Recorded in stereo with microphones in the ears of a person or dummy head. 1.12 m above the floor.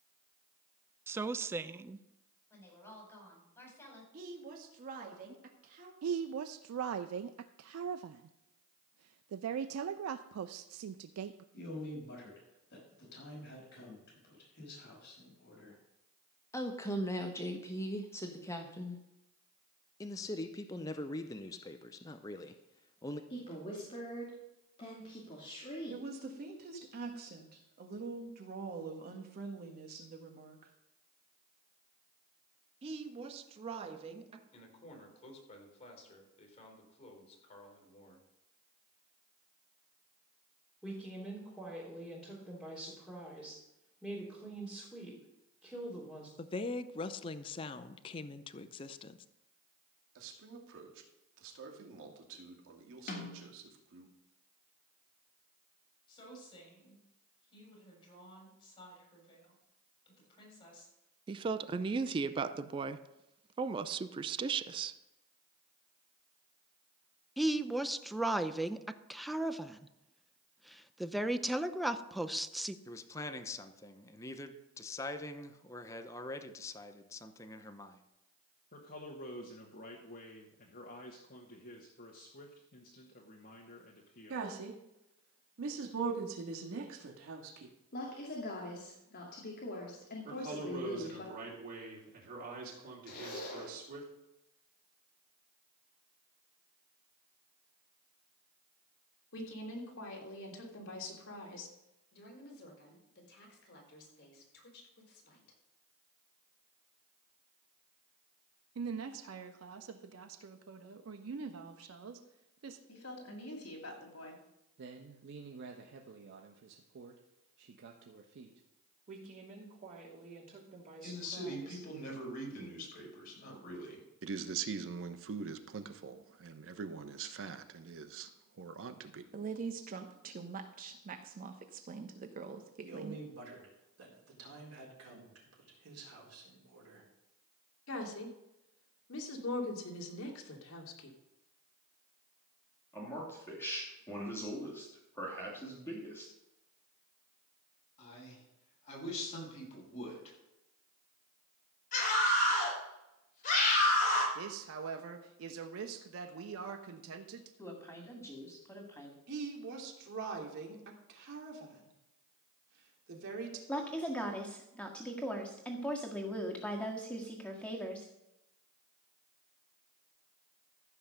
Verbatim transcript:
So saying. When they were all gone, Marcella... He was driving a car- He was driving a caravan. The very telegraph posts seemed to gape. He only muttered that the time had come to put his house in order. "Oh, come now, J P," said the captain. In the city, people never read the newspapers, not really. Only people whispered, then people shrieked. There was the faintest accent, a little drawl of unfriendliness in the remark. He was driving a... In a corner close by the plaster, they found the clothes Carl had worn. We came in quietly and took them by surprise, made a clean sweep, killed the ones... A vague rustling sound came into existence. As spring approached, the starving multitude on the Ile Saint-Joseph grew. So saying, he would have drawn aside her veil, but the princess... He felt uneasy about the boy, almost superstitious. He was driving a caravan. The very telegraph posts... He was planning something, and either deciding or had already decided something in her mind. Her color rose in a bright wave, and her eyes clung to his for a swift instant of reminder and appeal. Cassie, Missus Morganson is an excellent housekeeper. Luck is a goddess, not to be coerced. And her color rose in a bright wave, and her eyes clung to his for a swift... We came in quietly and took them by surprise. During the mazurka, the tax collector's face twitched with spite. In the next higher class of the gastropoda or univalve shells, this... He felt uneasy about the boy. Then, leaning rather heavily on him for support, she got to her feet. We came in quietly and took them by surprise. In the city, people never read the newspapers, not really. It is the season when food is plentiful, and everyone is fat and is, or ought to be. The ladies drunk too much, Maximoff explained to the girls, giggling. He only muttered that the time had come to put his house in order. Cassie, Missus Morganson is an excellent housekeeper. A marked fish, one of his oldest, perhaps his biggest. I, I wish some people would. This, however, is a risk that we are contented. To a pint of juice, put a pint. He was driving a caravan. The very... T- Luck is a goddess, not to be coerced and forcibly wooed by those who seek her favors.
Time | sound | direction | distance
1.1 | a woman speaking | 10° right (ahead or behind) | 0.6 m
2.5 | a woman speaking | 20° left (ahead or behind) | 5.5 m
4.1 | a woman speaking | 45° right (ahead or behind) | 1.9 m
6.0 | a woman speaking | 85° right | 0.5 m
11.5 | a man speaking | 65° left (ahead or behind) | 5.5 m
16.5 | a woman speaking | 15° left (ahead or behind) | 1.4 m
20.0 | a man speaking | 20° left (ahead or behind) | 0.5 m
23.3 | a woman speaking | 35° left (ahead or behind) | 3 m
25.9 | a woman speaking | 50° right (ahead or behind) | 1.8 m
32.8 | a woman speaking | 30° right (ahead or behind) | 1.6 m
34.5 | a man speaking | 40° left (ahead or behind) | 3.5 m
40.8 | a woman speaking | 5° left (ahead or behind) | 3.5 m
46.4 | a woman speaking | 30° left (ahead or behind) | 0.5 m
50.1 | a man speaking | 70° right (ahead or behind) | 2.5 m
53.1 | a snare drum | 45° left (ahead or behind) | 2.5 m
56.1 | a woman speaking | 35° left (ahead or behind) | 7 m
61.3 | a woman speaking | 20° right (ahead or behind) | 0.6 m
67.4 | a woman speaking | 5° left (ahead or behind) | 0.6 m
72.8 | a man speaking | 20° left (ahead or behind) | 0.9 m
78.7 | a man speaking | 45° left (ahead or behind) | 1.3 m
84.3 | a woman speaking | 80° right | 1.6 m
87.9 | a woman speaking | 60° left (ahead or behind) | 2 m
90.2 | a man speaking | 50° right (ahead or behind) | 3.5 m
93.1 | a zipper | 55° left (ahead or behind) | 6 m
99.3 | a woman speaking | 75° left (ahead or behind) | 3.5 m
102.1 | a woman speaking | 65° left (ahead or behind) | 4.5 m
108.8 | a woman speaking | 75° right (ahead or behind) | 1.3 m
112.9 | a woman speaking | 80° left | 3 m
114.8 | a man speaking | 60° right (ahead or behind) | 1.2 m
119.1 | a woman speaking | 45° right (ahead or behind) | 3 m
121.0 | a man speaking | 50° left (ahead or behind) | 6 m
124.2 | a man speaking | 60° right (ahead or behind) | 1.1 m
129.3 | a woman speaking | 45° right (ahead or behind) | 1.1 m
132.8 | a man speaking | 75° right (ahead or behind) | 4.5 m
137.9 | a woman speaking | 80° left | 2.5 m
142.9 | a man speaking | 20° left (ahead or behind) | 3 m
148.0 | a man speaking | 40° left (ahead or behind) | 8 m
151.9 | a scream | 50° left (ahead or behind) | 5.5 m
154.3 | a man speaking | 75° right (ahead or behind) | 1.0 m
157.6 | a woman speaking | 5° left (ahead or behind) | 2 m
159.3 | a woman speaking | 60° right (ahead or behind) | 3 m
163.7 | a woman speaking | centre (ahead or behind) | 1.7 m